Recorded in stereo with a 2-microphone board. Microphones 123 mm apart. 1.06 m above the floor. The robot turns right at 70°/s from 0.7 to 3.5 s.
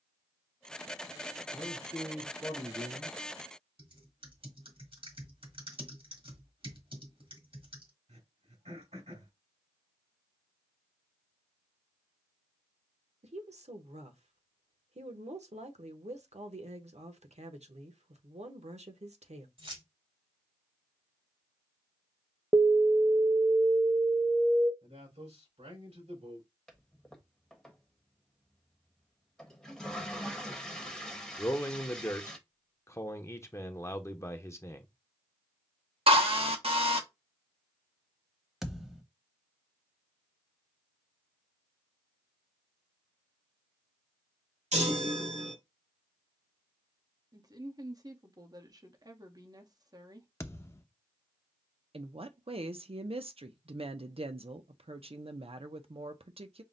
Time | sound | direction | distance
1.5 | a man speaking | 140° left | 3 m
3.8 | typing on a keyboard | 50° right (ahead or behind) | 1.6 m
8.1 | throat clearing | 70° right (ahead or behind) | 2.5 m
13.2 | a woman speaking | 70° right (ahead or behind) | 0.9 m
19.6 | keys jangling | 50° right (ahead or behind) | 2 m
22.5 | an alarm | 25° right (ahead or behind) | 0.5 m
24.8 | a man speaking | 70° right (ahead or behind) | 3.5 m
26.7 | a toilet flushing | 5° left (ahead or behind) | 1.1 m
31.4 | a man speaking | 25° left (ahead or behind) | 0.7 m
36.1 | a drill | 55° right (ahead or behind) | 0.9 m
38.6 | a thud | 5° right (ahead or behind) | 0.9 m
44.7 | a chime | 80° right | 3 m
47.3 | a woman speaking | 35° right (ahead or behind) | 1.0 m
50.4 | a thud | 25° left (ahead or behind) | 0.5 m
51.9 | a woman speaking | 55° right (ahead or behind) | 0.5 m